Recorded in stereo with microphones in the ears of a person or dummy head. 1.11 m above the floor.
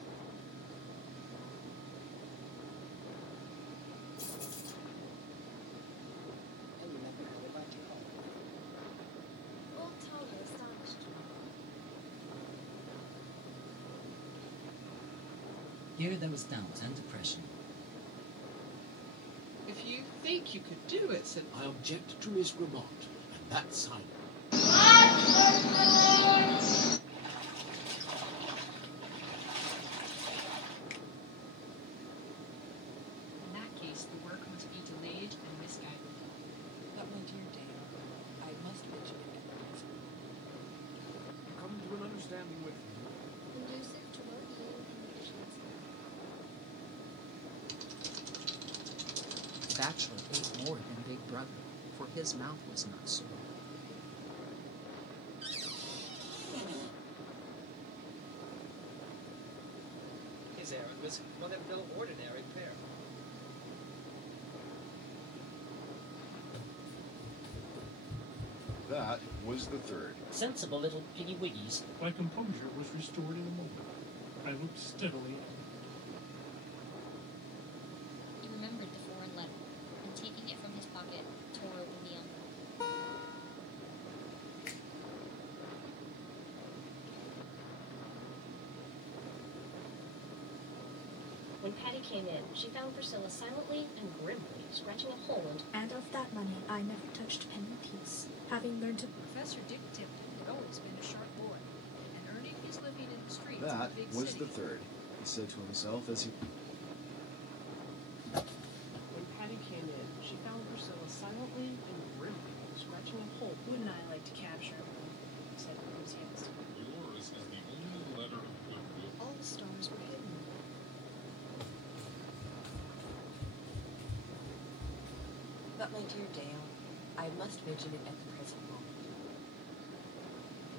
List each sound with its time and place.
4.2 s keys jangling: 20° left (ahead or behind), 1.5 m
6.8 s a man speaking: 40° right (ahead or behind), 1.1 m
9.8 s a woman speaking: 35° left (ahead or behind), 1.6 m
16.0 s a man speaking: 45° right (ahead or behind), 0.9 m
19.7 s a woman speaking: 75° right (ahead or behind), 0.9 m
21.5 s a man speaking: 20° right (ahead or behind), 0.7 m
24.5 s a shout: 25° left (ahead or behind), 0.6 m
27.1 s a splash: 30° right (ahead or behind), 1.0 m
30.9 s a finger snap: 45° left (ahead or behind), 0.9 m
33.4 s a woman speaking: 15° left (ahead or behind), 1.7 m
37.0 s a woman speaking: 45° right (ahead or behind), 0.9 m
41.5 s a man speaking: 15° right (ahead or behind), 0.5 m
43.5 s a woman speaking: 60° right (ahead or behind), 1.4 m
47.7 s typing on a keyboard: 70° right (ahead or behind), 0.9 m
49.7 s a woman speaking: 20° right (ahead or behind), 0.5 m
55.4 s a cupboard door: 35° right (ahead or behind), 1.0 m
60.6 s a man speaking: 50° right (ahead or behind), 1.3 m
66.5 s running footsteps: 35° left (ahead or behind), 1.8 m; by 69.8 s 35° right (ahead or behind), 1.3 m
68.9 s a man speaking: 10° left (ahead or behind), 0.9 m
70.3 s a man speaking: 25° right (ahead or behind), 1.0 m
72.0 s a man speaking: 40° right (ahead or behind), 1.4 m
78.4 s a woman speaking: 30° left (ahead or behind), 0.8 m
82.8 s a guitar: 20° left (ahead or behind), 1.5 m
84.7 s a finger snap: 55° left (ahead or behind), 0.9 m
91.6 s a woman speaking: 40° right (ahead or behind), 1.5 m
95.7 s a woman speaking: 10° left (ahead or behind), 0.9 m
99.2 s a woman speaking: 85° left, 0.8 m
103.6 s a man speaking: 15° left (ahead or behind), 0.8 m
106.4 s a thud: 15° left (ahead or behind), 1.1 m
109.1 s a woman speaking: 20° left (ahead or behind), 1.6 m
113.7 s a woman speaking: 50° left (ahead or behind), 1.3 m
116.7 s a man speaking: 35° right (ahead or behind), 1.3 m
119.2 s a woman speaking: 30° left (ahead or behind), 0.8 m
121.6 s running footsteps: 10° right (ahead or behind), 1.4 m; by 125.3 s 45° left (ahead or behind), 1.7 m
125.8 s a woman speaking: 10° left (ahead or behind), 1.7 m